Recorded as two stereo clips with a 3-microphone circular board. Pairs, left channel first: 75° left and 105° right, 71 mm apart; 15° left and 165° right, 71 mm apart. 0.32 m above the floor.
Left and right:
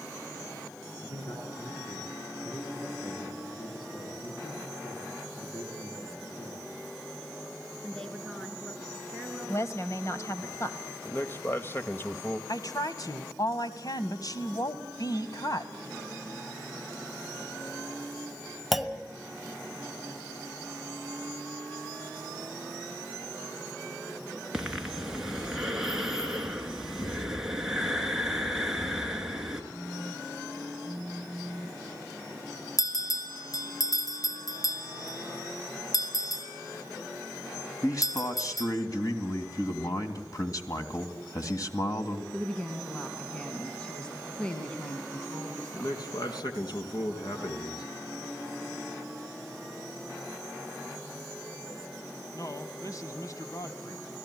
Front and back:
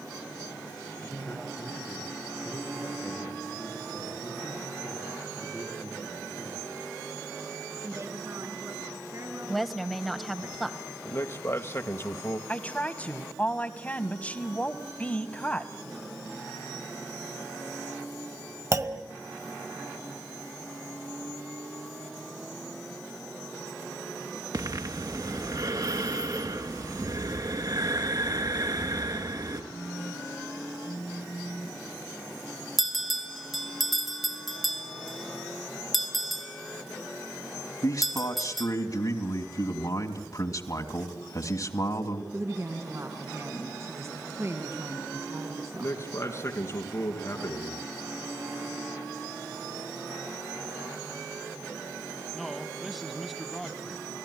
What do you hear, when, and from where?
1.0 s a man speaking: 75° left, 5 m
7.8 s a woman speaking: 155° left, 5.5 m
9.5 s a woman speaking: 105° left, 1.9 m
11.1 s a man speaking: 40° left, 1.3 m
12.5 s a woman speaking: 80° left, 2.0 m
18.7 s a clunk: 165° left, 1.5 m
24.5 s breathing: 170° left, 3 m
29.7 s a phone buzzing: 95° left, 5.5 m
32.8 s a bell: 105° left, 2.5 m
37.8 s a man speaking: 45° left, 3 m
42.3 s a woman speaking: 150° left, 3 m
45.7 s a man speaking: 60° left, 4 m
52.3 s a man speaking: 105° left, 2 m